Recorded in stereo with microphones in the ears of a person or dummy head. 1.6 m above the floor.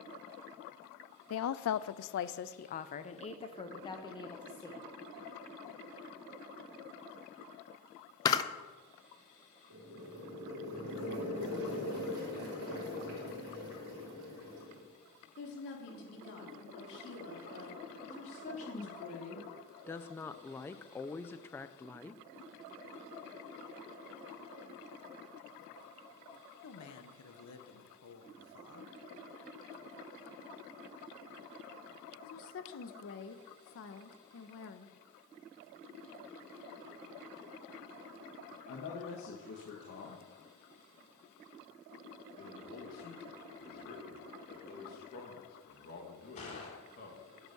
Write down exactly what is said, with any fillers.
They all felt for the slices he offered and ate the fruit without being able to see it. There's nothing to be done with Sheila. Perception's gray. Does not like always attract like? No man could have lived in the cold fog. Perception's gray, silent, and wearing. Another message was for Tom.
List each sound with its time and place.
1.3 s a woman speaking: 65° left (ahead or behind), 0.6 m; by 4.9 s 15° left (ahead or behind), 1.8 m
8.2 s a camera shutter: 20° left (ahead or behind), 0.6 m
9.7 s boiling: 90° right, 3.5 m
15.4 s a woman speaking: 60° left (ahead or behind), 3 m
18.1 s a woman speaking: 40° left (ahead or behind), 3 m
19.9 s a woman speaking: 10° left (ahead or behind), 0.5 m
26.6 s a man speaking: 85° left, 1.4 m
32.2 s a woman speaking: 70° left (ahead or behind), 1.2 m
38.7 s a man speaking: 65° left (ahead or behind), 1.7 m
42.4 s a man speaking: 50° left (ahead or behind), 3 m
46.4 s a gunshot: 35° left (ahead or behind), 3 m